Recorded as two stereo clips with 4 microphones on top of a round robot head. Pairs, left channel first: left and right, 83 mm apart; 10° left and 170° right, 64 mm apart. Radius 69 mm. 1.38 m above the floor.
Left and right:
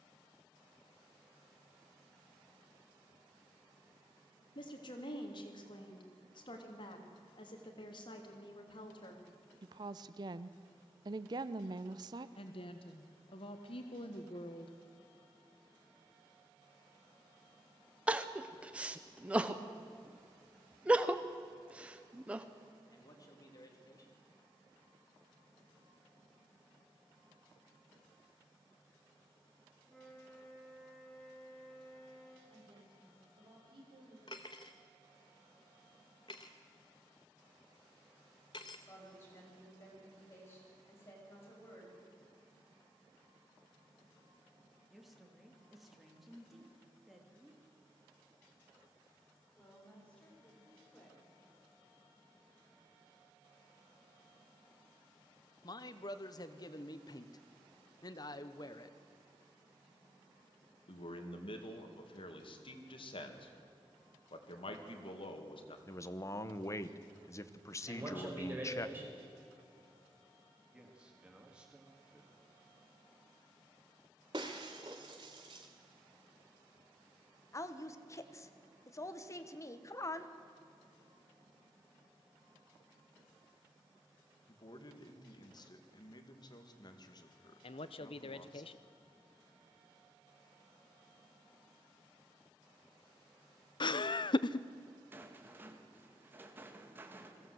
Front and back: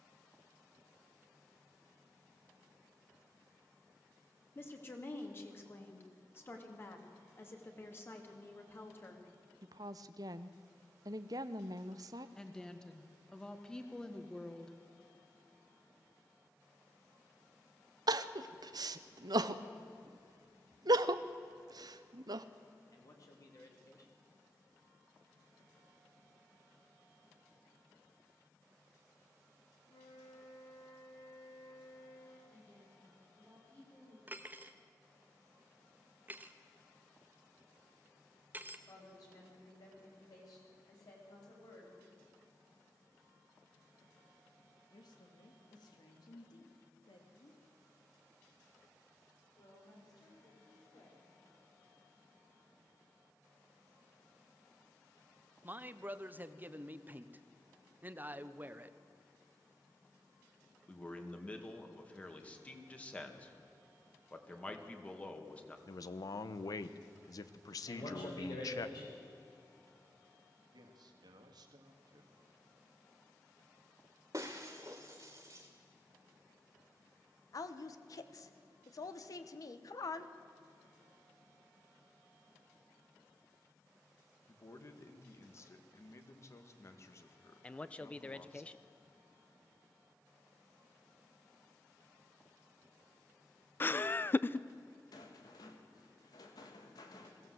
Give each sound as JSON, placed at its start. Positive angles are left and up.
{"t": 4.5, "sound": "a woman speaking", "azimuth_deg": 65, "distance_m": 2.5}
{"t": 9.6, "sound": "a woman speaking", "azimuth_deg": -135, "distance_m": 0.6}
{"t": 12.4, "sound": "a woman speaking", "azimuth_deg": 90, "distance_m": 1.5}
{"t": 18.1, "sound": "crying", "azimuth_deg": -165, "distance_m": 0.7}
{"t": 22.9, "sound": "a man speaking", "azimuth_deg": 45, "distance_m": 2.5}
{"t": 29.9, "sound": "a flute", "azimuth_deg": 10, "distance_m": 3.0}
{"t": 32.5, "sound": "a woman speaking", "azimuth_deg": -60, "distance_m": 5.0}
{"t": 34.3, "sound": "cutlery clinking", "azimuth_deg": 140, "distance_m": 0.7}
{"t": 38.9, "sound": "a woman speaking", "azimuth_deg": 30, "distance_m": 7.0}
{"t": 44.9, "sound": "a woman speaking", "azimuth_deg": 0, "distance_m": 2.5}
{"t": 49.5, "sound": "a woman speaking", "azimuth_deg": 15, "distance_m": 6.0}
{"t": 55.6, "sound": "a man speaking", "azimuth_deg": 130, "distance_m": 1.0}
{"t": 60.9, "sound": "a man speaking", "azimuth_deg": 80, "distance_m": 2.0}
{"t": 65.9, "sound": "a man speaking", "azimuth_deg": 35, "distance_m": 0.9}
{"t": 67.9, "sound": "a man speaking", "azimuth_deg": -20, "distance_m": 5.0}
{"t": 70.7, "sound": "a man speaking", "azimuth_deg": -170, "distance_m": 2.0}
{"t": 74.3, "sound": "breaking glass", "azimuth_deg": -120, "distance_m": 1.2}
{"t": 77.5, "sound": "a woman speaking", "azimuth_deg": 40, "distance_m": 1.2}
{"t": 84.5, "sound": "a man speaking", "azimuth_deg": 55, "distance_m": 1.8}
{"t": 87.6, "sound": "a man speaking", "azimuth_deg": 85, "distance_m": 0.7}
{"t": 93.8, "sound": "laughter", "azimuth_deg": 70, "distance_m": 0.6}
{"t": 95.1, "sound": "a rattle", "azimuth_deg": -20, "distance_m": 1.6}